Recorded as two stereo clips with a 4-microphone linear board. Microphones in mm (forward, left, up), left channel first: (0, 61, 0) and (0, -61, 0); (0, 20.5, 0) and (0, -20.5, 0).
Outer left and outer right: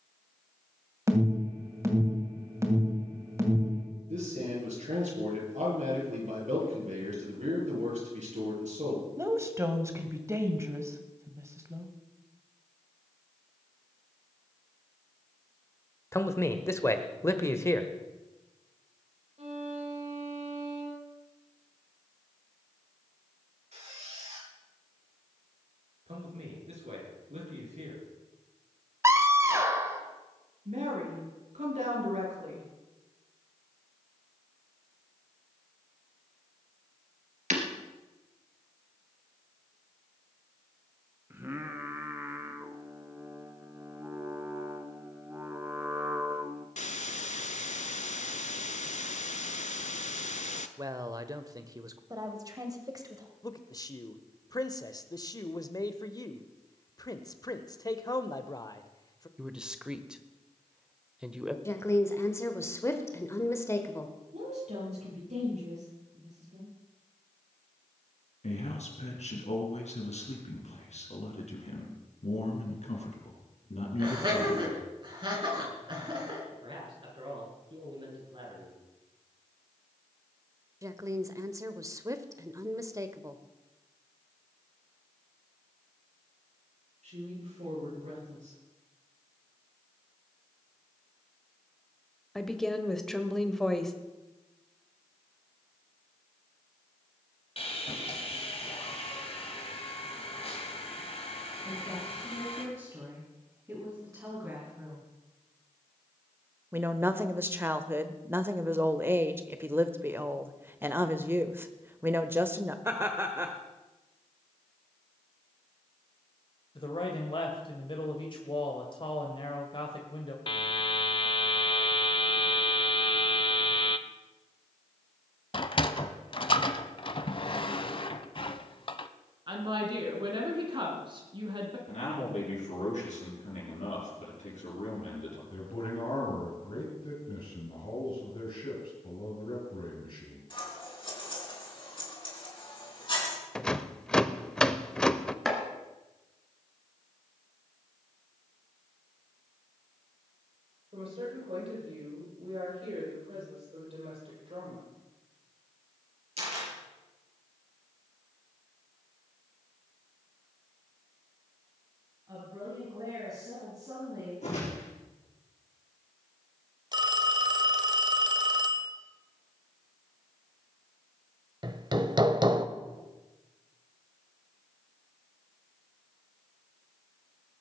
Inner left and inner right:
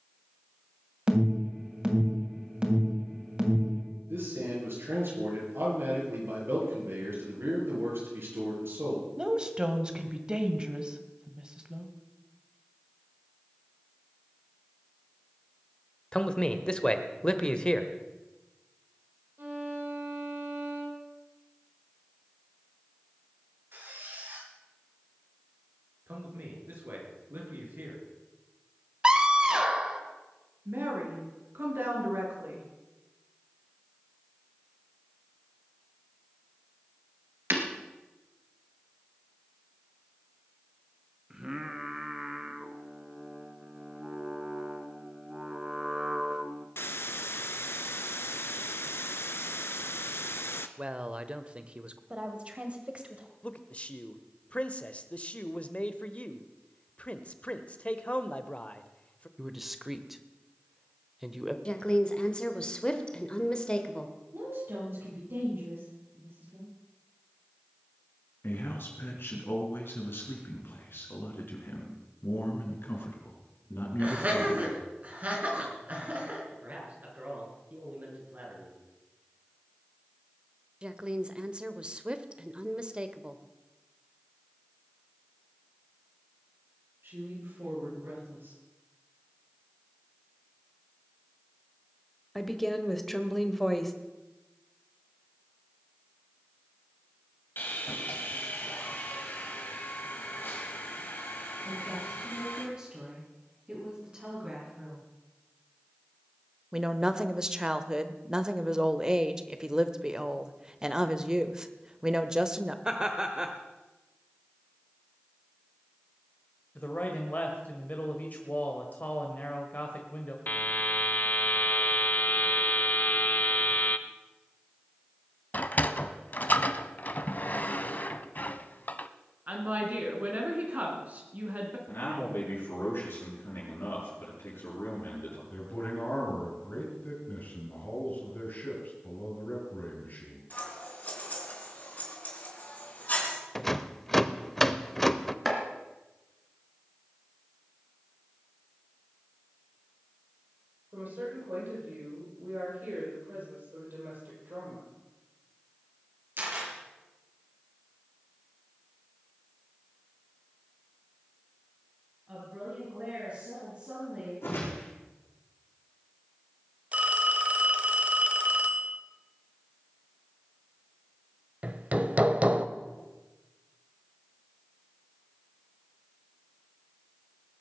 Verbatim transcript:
This sand was transported automatically by belt conveyors to the rear of the works to be stored and sold. Those stones can be dangerous, said missus Lowe. Come with me, this way. Lippy is here. Come with me, this way. Lippy is here. Mary, come down directly. Well, I don't think he was. But I was transfixed with. Look at the shoe. Princess, the shoe was made for you. Prince, prince, take home thy bride. For you were discreet. And you. Jacqueline's answer was swift and unmistakable. Those stones can be dangerous, missus Lowe. A house pet should always have a sleeping place allotted to him, warm and comfortable, not near the fire. Perhaps, after all, he only meant to flatter me. Jacqueline's answer was swift and unmistakable. She leaned forward, breathless. I began with trembling voice. And that's to your third story. It was the telegraph room. We know nothing of his childhood, nothing of his old age, if he lived to be old, and of his youth. We know just enough. To the right and left, in the middle of each wall, a tall and narrow Gothic window. And my dear, whenever he comes, you had... An animal may be ferocious and cunning enough, but it takes a real man to... They're putting armor of great thickness in the hulls of their ships below the rep-ray machine. From a certain point of view, we are here in the presence of a domestic drama. A brilliant glare settled suddenly.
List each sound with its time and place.
1.1 s an alarm: 25° right (ahead or behind), 2.5 m
4.1 s a man speaking: 80° right, 6.5 m
9.2 s a woman speaking: 25° right (ahead or behind), 1.7 m
16.1 s a man speaking: 20° left (ahead or behind), 1.1 m
19.4 s a violin: 65° right (ahead or behind), 3.5 m
23.7 s a squeak: 65° right (ahead or behind), 7 m
26.1 s a man speaking: 65° right (ahead or behind), 5.5 m
29.0 s a scream: 20° right (ahead or behind), 1.4 m
30.6 s a woman speaking: 70° right (ahead or behind), 4.5 m
37.5 s breaking glass: 85° right, 2.5 m
41.3 s singing: 20° right (ahead or behind), 1.1 m
46.8 s a hiss: 80° left, 0.8 m
50.8 s a man speaking: 30° right (ahead or behind), 1.0 m
52.1 s a woman speaking: 30° right (ahead or behind), 1.7 m
53.4 s a man speaking: 30° left (ahead or behind), 1.0 m
59.4 s a man speaking: 5° right (ahead or behind), 1.0 m
61.6 s a woman speaking: 20° left (ahead or behind), 1.3 m
64.3 s a woman speaking: 70° right (ahead or behind), 8 m
68.4 s a man speaking: 65° left (ahead or behind), 3.5 m
74.0 s laughter: 40° right (ahead or behind), 5 m
76.5 s a man speaking: 45° right (ahead or behind), 5.5 m
80.8 s a woman speaking: 25° right (ahead or behind), 1.0 m
87.0 s a woman speaking: 75° right (ahead or behind), 8 m
92.3 s a woman speaking: 5° left (ahead or behind), 1.4 m
97.6 s sawing: 55° left (ahead or behind), 2.5 m
101.7 s a woman speaking: 25° right (ahead or behind), 4 m
106.7 s a woman speaking: 20° right (ahead or behind), 0.9 m
112.8 s laughter: 20° right (ahead or behind), 1.0 m
116.8 s a man speaking: 45° left (ahead or behind), 1.7 m
120.5 s a buzzer: 45° left (ahead or behind), 0.6 m
125.5 s a sliding door: 45° left (ahead or behind), 0.7 m
129.5 s a woman speaking: 40° right (ahead or behind), 3.5 m
131.9 s a man speaking: 75° left (ahead or behind), 5.5 m
135.5 s a man speaking: 45° left (ahead or behind), 4.5 m
140.5 s scissors: 45° left (ahead or behind), 3.5 m
143.6 s a rattle: 5° left (ahead or behind), 0.6 m
145.4 s chopping: centre (ahead or behind), 2.5 m
150.9 s a woman speaking: 55° right (ahead or behind), 9.5 m
156.4 s a camera shutter: 55° right (ahead or behind), 6.5 m
162.3 s a woman speaking: 35° right (ahead or behind), 6 m
164.4 s a whoosh: 70° left (ahead or behind), 5.5 m
166.9 s a phone ringing: 35° right (ahead or behind), 1.2 m
171.6 s hammering: 35° right (ahead or behind), 0.7 m